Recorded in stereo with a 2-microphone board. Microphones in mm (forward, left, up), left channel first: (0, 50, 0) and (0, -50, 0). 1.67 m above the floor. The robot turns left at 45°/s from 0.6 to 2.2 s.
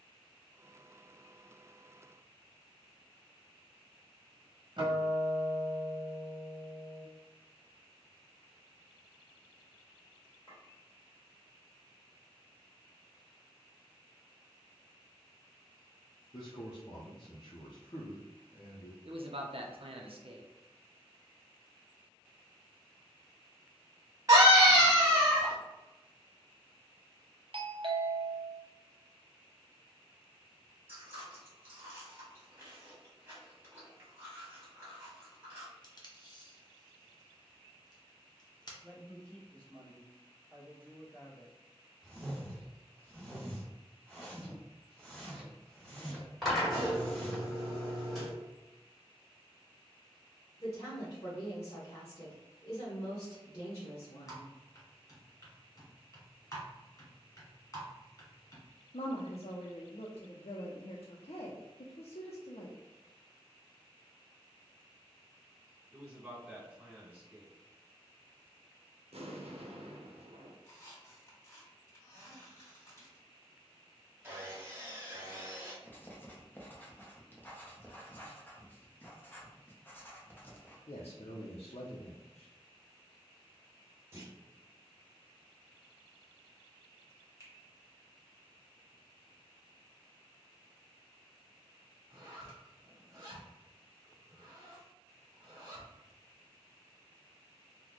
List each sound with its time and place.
4.8 s a guitar: 45° right (ahead or behind), 0.9 m
10.5 s a clink: 20° left (ahead or behind), 1.9 m
16.3 s a man speaking: 45° left (ahead or behind), 0.6 m
19.1 s a man speaking: 65° right (ahead or behind), 0.6 m
24.3 s a scream: 35° right (ahead or behind), 0.6 m
27.5 s a doorbell: 55° right (ahead or behind), 0.5 m
30.9 s chewing: 25° right (ahead or behind), 1.8 m
35.8 s tape being pulled: 40° left (ahead or behind), 0.7 m
38.8 s a man speaking: 15° left (ahead or behind), 1.0 m
42.0 s a whoosh: 5° left (ahead or behind), 1.8 m
46.4 s a drill: centre (ahead or behind), 1.5 m
50.6 s a woman speaking: 35° left (ahead or behind), 1.3 m
54.3 s typing on a keyboard: 35° left (ahead or behind), 1.7 m
58.9 s a woman speaking: 85° left, 0.5 m
65.9 s a man speaking: 10° right (ahead or behind), 1.8 m
69.1 s an explosion: 75° right (ahead or behind), 0.7 m
70.6 s a squeak: 35° left (ahead or behind), 2.0 m
74.2 s sawing: 20° right (ahead or behind), 1.6 m
75.8 s writing: 20° left (ahead or behind), 0.8 m
80.9 s a man speaking: 80° left, 0.5 m
84.1 s a clunk: 25° right (ahead or behind), 1.3 m
87.4 s a finger snap: 30° right (ahead or behind), 1.0 m
92.1 s a zipper: 35° right (ahead or behind), 1.6 m